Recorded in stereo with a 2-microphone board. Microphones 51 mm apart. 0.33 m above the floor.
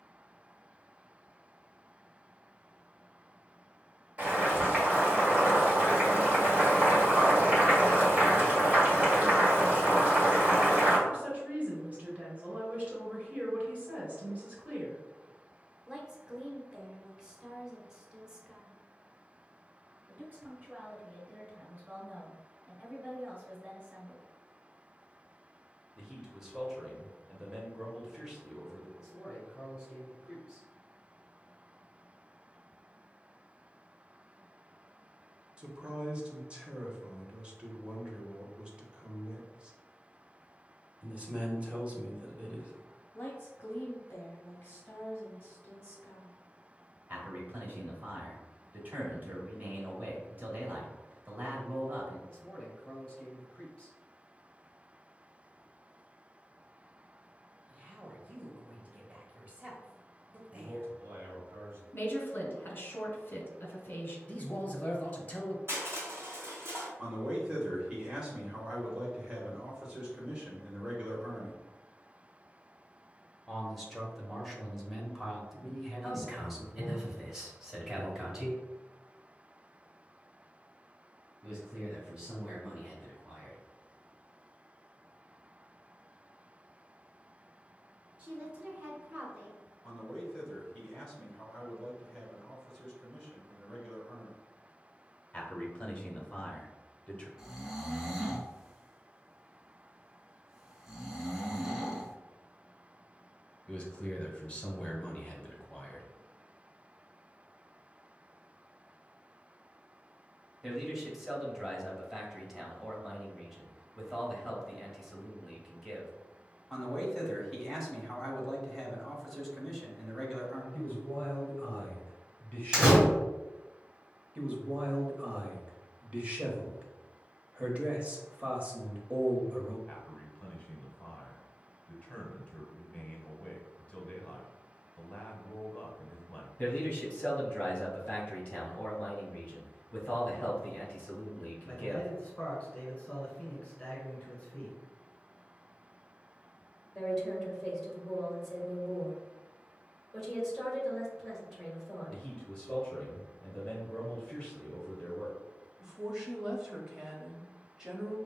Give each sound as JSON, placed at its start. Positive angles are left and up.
{"t": 4.2, "sound": "boiling", "side_deg": -30, "distance_m": 1.7}
{"t": 11.1, "sound": "a woman speaking", "side_deg": -30, "distance_m": 1.4}
{"t": 15.9, "sound": "a woman speaking", "side_deg": -15, "distance_m": 0.8}
{"t": 20.1, "sound": "a woman speaking", "side_deg": -40, "distance_m": 2.0}
{"t": 26.0, "sound": "a man speaking", "side_deg": -10, "distance_m": 0.9}
{"t": 29.0, "sound": "a man speaking", "side_deg": -5, "distance_m": 1.8}
{"t": 35.6, "sound": "a man speaking", "side_deg": -20, "distance_m": 0.9}
{"t": 41.0, "sound": "a man speaking", "side_deg": -25, "distance_m": 1.0}
{"t": 43.1, "sound": "a woman speaking", "side_deg": 25, "distance_m": 1.7}
{"t": 47.1, "sound": "a man speaking", "side_deg": -35, "distance_m": 1.4}
{"t": 52.3, "sound": "a man speaking", "side_deg": 15, "distance_m": 1.9}
{"t": 57.7, "sound": "a woman speaking", "side_deg": -30, "distance_m": 1.2}
{"t": 60.5, "sound": "a man speaking", "side_deg": -55, "distance_m": 1.6}
{"t": 61.9, "sound": "a woman speaking", "side_deg": 40, "distance_m": 1.3}
{"t": 64.3, "sound": "a man speaking", "side_deg": 30, "distance_m": 1.1}
{"t": 65.7, "sound": "crushing", "side_deg": -55, "distance_m": 1.4}
{"t": 67.0, "sound": "a man speaking", "side_deg": -20, "distance_m": 1.0}
{"t": 73.5, "sound": "a man speaking", "side_deg": 0, "distance_m": 1.0}
{"t": 76.0, "sound": "a man speaking", "side_deg": -10, "distance_m": 1.8}
{"t": 81.4, "sound": "a man speaking", "side_deg": -15, "distance_m": 1.8}
{"t": 88.2, "sound": "a woman speaking", "side_deg": -25, "distance_m": 1.0}
{"t": 89.8, "sound": "a man speaking", "side_deg": 10, "distance_m": 1.9}
{"t": 95.3, "sound": "a man speaking", "side_deg": 20, "distance_m": 1.1}
{"t": 97.4, "sound": "snoring", "side_deg": -10, "distance_m": 0.9}
{"t": 103.7, "sound": "a man speaking", "side_deg": 25, "distance_m": 1.0}
{"t": 110.6, "sound": "a man speaking", "side_deg": -5, "distance_m": 1.2}
{"t": 116.7, "sound": "a man speaking", "side_deg": 0, "distance_m": 1.5}
{"t": 120.7, "sound": "a man speaking", "side_deg": 30, "distance_m": 1.5}
{"t": 122.7, "sound": "a door slam", "side_deg": -15, "distance_m": 1.6}
{"t": 124.3, "sound": "a man speaking", "side_deg": -30, "distance_m": 1.0}
{"t": 129.9, "sound": "a man speaking", "side_deg": 25, "distance_m": 0.9}
{"t": 136.6, "sound": "a man speaking", "side_deg": 25, "distance_m": 1.8}
{"t": 141.7, "sound": "a man speaking", "side_deg": 20, "distance_m": 1.3}
{"t": 146.9, "sound": "a woman speaking", "side_deg": 0, "distance_m": 1.5}
{"t": 152.1, "sound": "a man speaking", "side_deg": 15, "distance_m": 1.3}
{"t": 155.8, "sound": "a woman speaking", "side_deg": -15, "distance_m": 1.2}